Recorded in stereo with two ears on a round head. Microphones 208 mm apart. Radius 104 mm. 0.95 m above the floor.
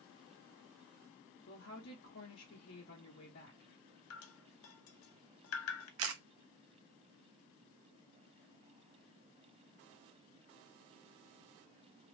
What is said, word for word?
Well, how did Cornish behave on your way back?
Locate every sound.
1.5 s a woman speaking: 50° left (ahead or behind), 1.1 m
4.1 s dripping: 60° left (ahead or behind), 0.7 m
6.0 s a camera shutter: 65° right (ahead or behind), 0.7 m